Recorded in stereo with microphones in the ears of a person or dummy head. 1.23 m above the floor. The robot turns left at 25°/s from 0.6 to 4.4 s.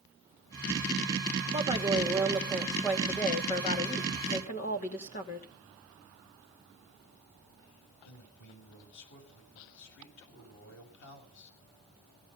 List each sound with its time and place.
1.5 s a woman speaking: 150° right, 2.5 m; by 5.5 s 135° left, 2.5 m
8.1 s a man speaking: 65° left (ahead or behind), 7 m